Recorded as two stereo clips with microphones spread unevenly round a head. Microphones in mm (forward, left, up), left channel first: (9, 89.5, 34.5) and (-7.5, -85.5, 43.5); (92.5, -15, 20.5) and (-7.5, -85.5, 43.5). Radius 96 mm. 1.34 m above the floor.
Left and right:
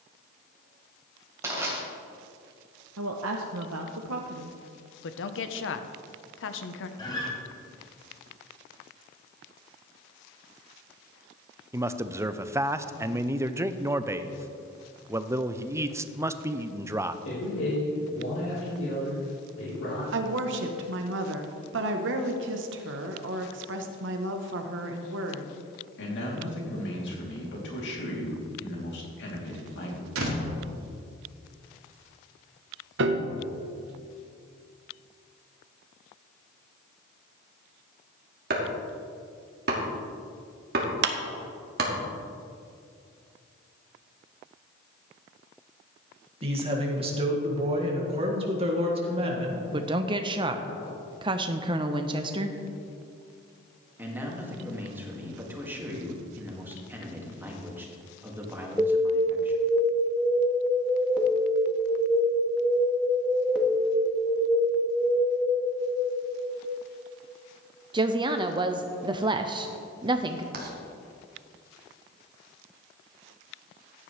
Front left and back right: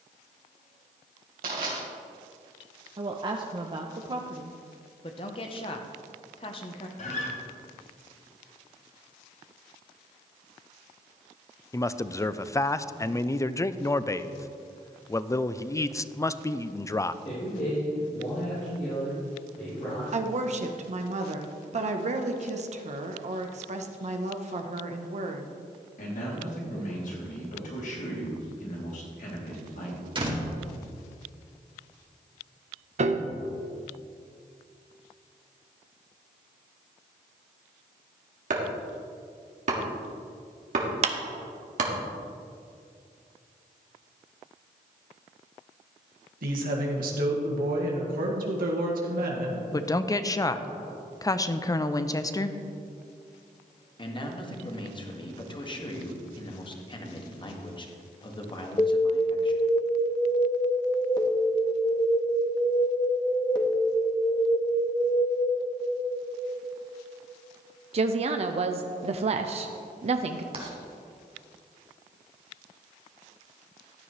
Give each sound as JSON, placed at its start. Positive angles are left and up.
{"t": 1.4, "sound": "crushing", "azimuth_deg": -170, "distance_m": 3.0}
{"t": 3.0, "sound": "a woman speaking", "azimuth_deg": -95, "distance_m": 0.8}
{"t": 5.0, "sound": "a woman speaking", "azimuth_deg": 90, "distance_m": 0.9}
{"t": 7.0, "sound": "a guitar", "azimuth_deg": 20, "distance_m": 1.8}
{"t": 11.7, "sound": "a man speaking", "azimuth_deg": -20, "distance_m": 0.5}
{"t": 17.2, "sound": "a man speaking", "azimuth_deg": 90, "distance_m": 3.5}
{"t": 20.1, "sound": "a woman speaking", "azimuth_deg": -115, "distance_m": 1.0}
{"t": 26.0, "sound": "a man speaking", "azimuth_deg": 65, "distance_m": 3.0}
{"t": 30.1, "sound": "a door slam", "azimuth_deg": -100, "distance_m": 2.5}
{"t": 33.0, "sound": "a piano", "azimuth_deg": -115, "distance_m": 0.9}
{"t": 38.5, "sound": "chopping", "azimuth_deg": -130, "distance_m": 1.9}
{"t": 41.0, "sound": "a clap", "azimuth_deg": -120, "distance_m": 0.9}
{"t": 46.4, "sound": "a man speaking", "azimuth_deg": -155, "distance_m": 2.0}
{"t": 49.7, "sound": "a woman speaking", "azimuth_deg": -30, "distance_m": 0.6}
{"t": 54.0, "sound": "a man speaking", "azimuth_deg": -15, "distance_m": 2.0}
{"t": 58.8, "sound": "an alarm", "azimuth_deg": -10, "distance_m": 2.0}
{"t": 67.9, "sound": "a woman speaking", "azimuth_deg": -150, "distance_m": 0.5}
{"t": 70.5, "sound": "writing", "azimuth_deg": -125, "distance_m": 2.0}